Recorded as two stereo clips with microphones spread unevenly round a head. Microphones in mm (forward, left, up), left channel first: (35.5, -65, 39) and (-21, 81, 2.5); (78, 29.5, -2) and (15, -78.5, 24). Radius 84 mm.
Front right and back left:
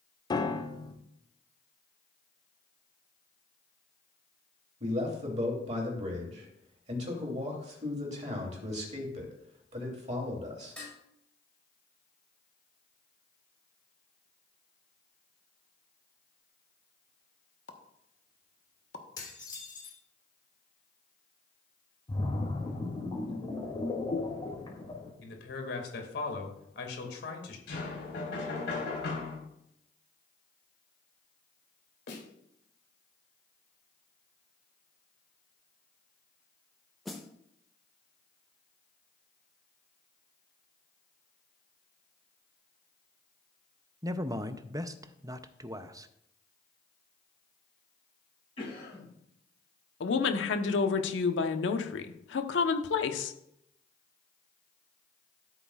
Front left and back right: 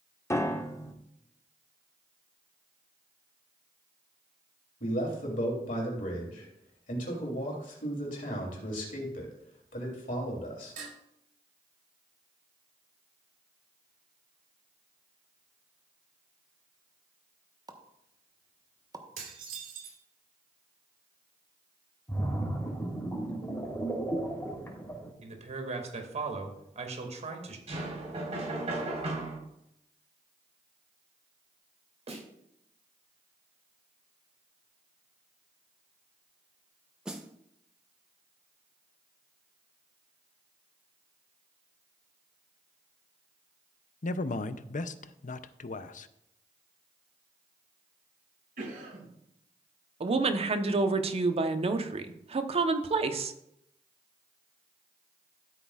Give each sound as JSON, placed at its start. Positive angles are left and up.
{"t": 0.3, "sound": "a piano", "azimuth_deg": 0, "distance_m": 1.0}
{"t": 4.8, "sound": "a man speaking", "azimuth_deg": 65, "distance_m": 3.0}
{"t": 10.8, "sound": "dishes clattering", "azimuth_deg": -150, "distance_m": 5.0}
{"t": 17.7, "sound": "a pop", "azimuth_deg": -65, "distance_m": 1.2}
{"t": 19.2, "sound": "dishes clattering", "azimuth_deg": -135, "distance_m": 3.0}
{"t": 22.1, "sound": "a splash", "azimuth_deg": -10, "distance_m": 3.0}
{"t": 25.2, "sound": "a man speaking", "azimuth_deg": -90, "distance_m": 2.0}
{"t": 27.7, "sound": "knocking", "azimuth_deg": -85, "distance_m": 4.5}
{"t": 32.1, "sound": "a snare drum", "azimuth_deg": -85, "distance_m": 2.5}
{"t": 37.0, "sound": "a snare drum", "azimuth_deg": -110, "distance_m": 0.6}
{"t": 44.0, "sound": "a man speaking", "azimuth_deg": 40, "distance_m": 0.6}
{"t": 48.6, "sound": "a cough", "azimuth_deg": -125, "distance_m": 6.0}
{"t": 50.0, "sound": "a woman speaking", "azimuth_deg": -80, "distance_m": 0.9}